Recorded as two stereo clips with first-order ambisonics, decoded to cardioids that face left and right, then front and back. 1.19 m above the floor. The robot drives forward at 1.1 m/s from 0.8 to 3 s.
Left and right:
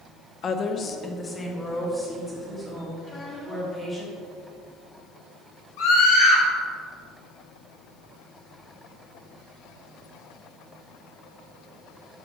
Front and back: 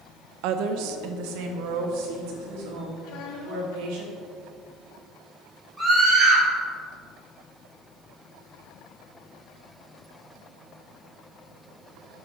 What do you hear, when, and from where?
0.4 s a woman speaking: 155° left, 0.7 m; by 4.0 s 175° left, 3 m
3.0 s a child speaking: 10° left, 0.8 m
5.8 s a scream: 95° left, 2 m